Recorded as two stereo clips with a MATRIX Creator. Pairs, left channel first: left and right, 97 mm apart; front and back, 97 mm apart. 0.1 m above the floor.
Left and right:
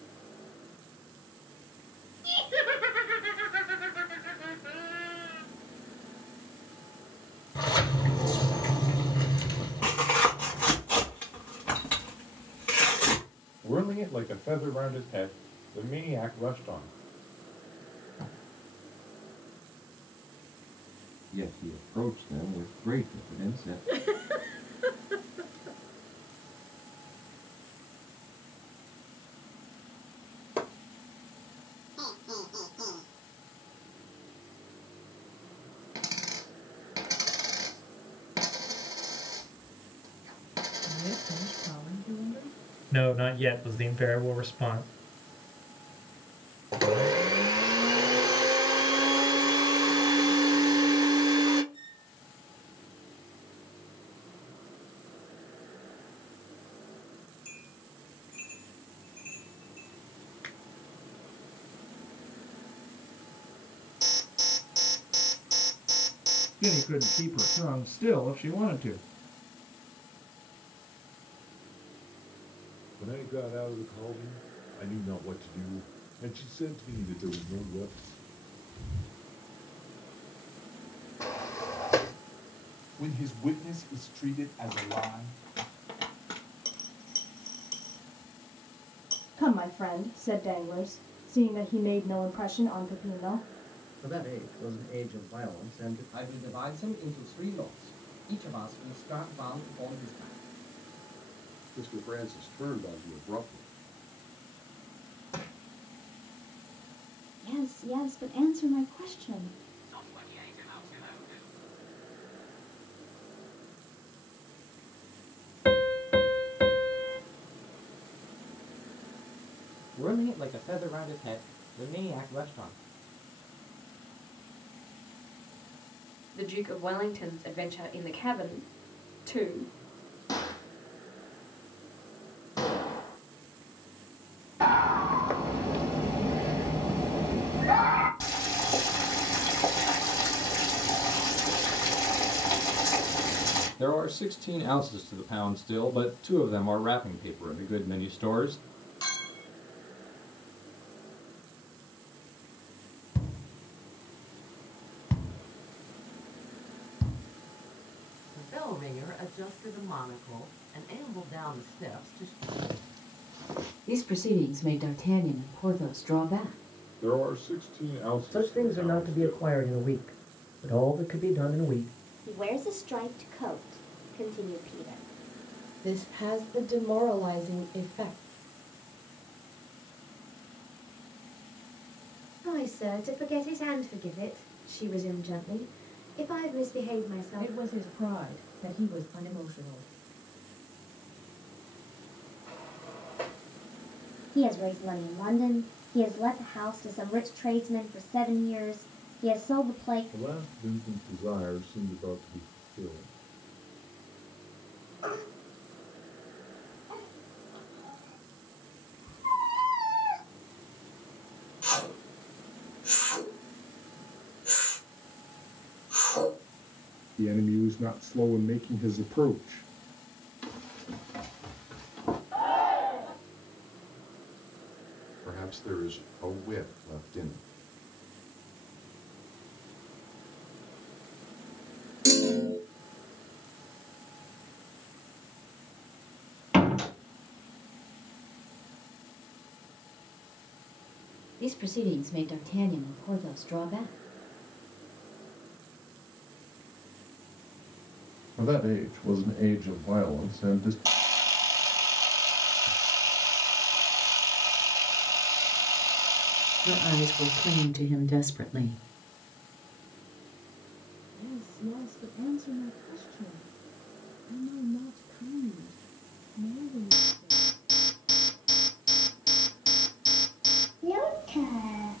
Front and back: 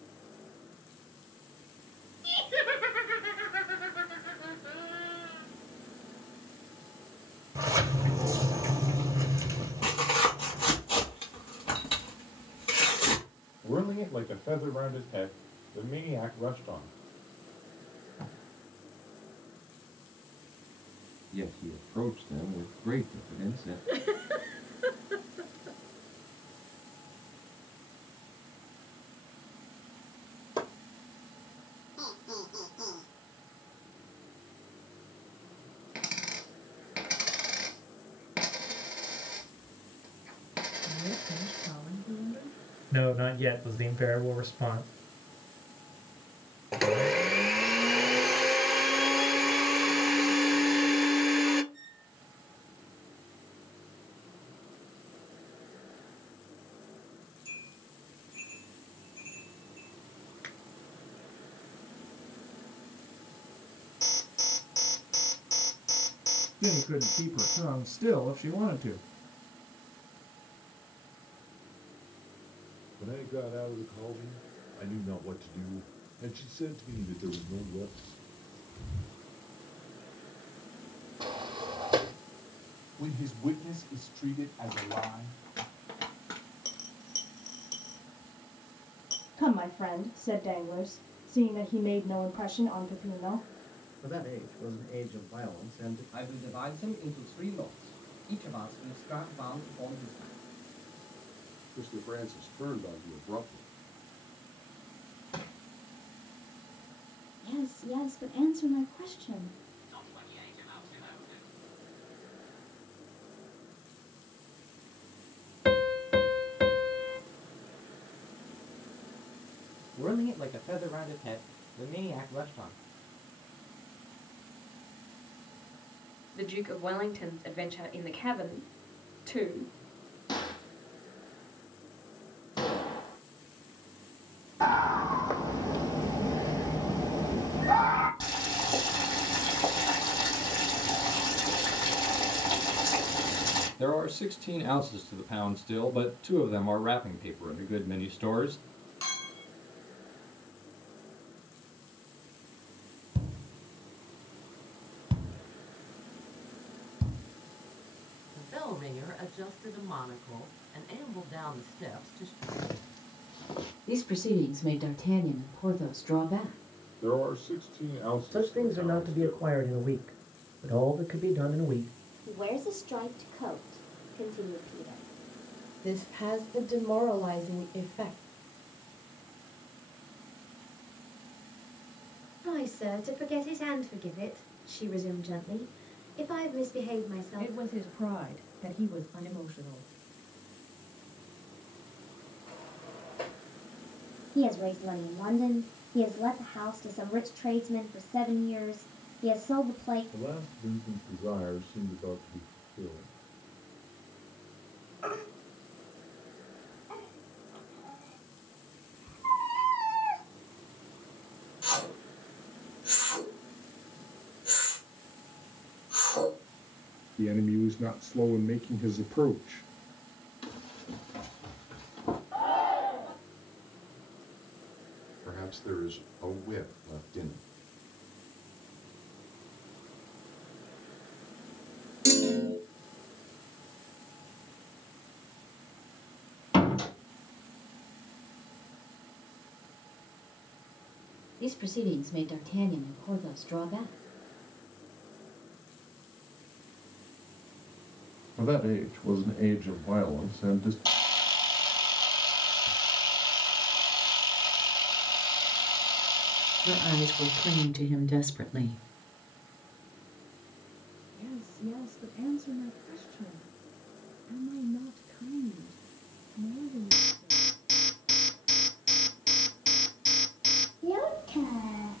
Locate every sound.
2.2 s laughter: 75° right, 1.5 m; by 5.4 s straight ahead, 2.5 m
7.5 s a sliding door: 125° left, 0.8 m
9.8 s tearing paper: 15° left, 1.7 m
13.6 s a man speaking: 25° left, 3 m
17.8 s tape being pulled: 65° right, 1.1 m
21.3 s a man speaking: 80° right, 1.6 m
23.9 s a giggle: 135° right, 0.6 m
30.6 s chopping: 25° right, 1.7 m
32.0 s laughter: 10° left, 1.5 m
36.0 s a dropped coin: 110° right, 0.9 m
40.9 s a woman speaking: 90° left, 1.7 m
42.9 s a man speaking: 155° left, 1.2 m
46.7 s a blender: 90° right, 0.5 m
51.7 s a squeak: 10° left, 2.5 m
57.5 s a bell: 10° left, 3 m
60.4 s a finger snap: 40° left, 1.4 m
64.0 s an alarm: 45° right, 1.5 m
66.6 s a man speaking: 145° left, 1.4 m
73.0 s a man speaking: 35° left, 1.7 m
76.9 s footsteps: 20° left, 1.5 m; by 79.1 s 75° right, 1.4 m
81.2 s a sliding door: 145° left, 0.6 m
83.0 s a man speaking: 5° left, 3 m
84.6 s crushing: 50° left, 2.5 m
86.7 s a dropped coin: 45° left, 1.8 m
89.4 s a woman speaking: 40° left, 3 m
94.0 s a man speaking: 25° right, 1.5 m
96.1 s a man speaking: 65° right, 1.5 m
101.8 s a man speaking: 10° right, 1.9 m
105.3 s crushing: 30° left, 3 m
107.4 s a woman speaking: 10° left, 2.5 m
109.9 s whispering: 35° left, 3 m
115.7 s a piano: 75° left, 0.8 m
120.0 s a man speaking: 55° left, 1.8 m
126.3 s a woman speaking: 65° left, 1.6 m
130.3 s a gunshot: 40° left, 0.8 m
134.6 s a scream: 35° right, 1.8 m
138.2 s boiling: 40° left, 3 m
143.8 s a man speaking: 55° left, 1.7 m
149.0 s a clink: 50° left, 2 m
153.2 s a thud: 150° left, 0.9 m
158.3 s a woman speaking: 100° left, 1.6 m
162.4 s footsteps: 60° right, 0.5 m; by 163.7 s 30° right, 1.2 m
163.9 s a woman speaking: 35° left, 2 m
167.0 s a man speaking: 15° left, 2.5 m
168.3 s a man speaking: 130° left, 1.2 m
172.3 s a woman speaking: 5° right, 2.5 m
175.8 s a woman speaking: 45° right, 1.9 m
182.4 s a woman speaking: 90° left, 1.4 m
187.4 s a woman speaking: 65° right, 1.5 m
192.5 s a sliding door: 15° left, 3 m
194.3 s a woman speaking: 45° left, 3 m
200.1 s a man speaking: 40° right, 1.9 m
205.0 s a baby crying: 70° right, 1.4 m
211.6 s a whoosh: 15° left, 1.2 m
217.2 s a man speaking: 90° right, 1.6 m
220.4 s running footsteps: 15° left, 2.0 m; by 222.2 s straight ahead, 2.5 m
222.3 s a shout: straight ahead, 2.5 m
225.2 s a man speaking: 10° left, 3 m
232.1 s a clunk: 130° right, 0.5 m
236.5 s a door slam: 10° right, 1.6 m
241.4 s a woman speaking: 35° left, 2.5 m
248.4 s a man speaking: 65° right, 1.5 m
250.8 s a camera shutter: 40° right, 0.7 m
256.6 s a woman speaking: 65° left, 1.2 m
261.1 s a woman speaking: 80° right, 1.9 m
266.9 s an alarm: 80° left, 1.3 m
270.8 s a child speaking: 5° right, 1.8 m